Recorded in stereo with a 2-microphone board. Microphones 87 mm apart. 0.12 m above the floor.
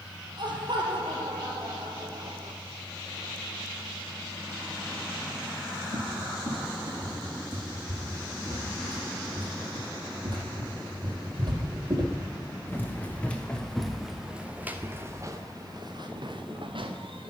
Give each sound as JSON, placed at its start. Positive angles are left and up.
{"t": 0.4, "sound": "laughter", "side_deg": -60, "distance_m": 4.0}
{"t": 5.9, "sound": "a cupboard door", "side_deg": -55, "distance_m": 4.5}
{"t": 12.7, "sound": "running footsteps", "side_deg": 20, "distance_m": 3.5}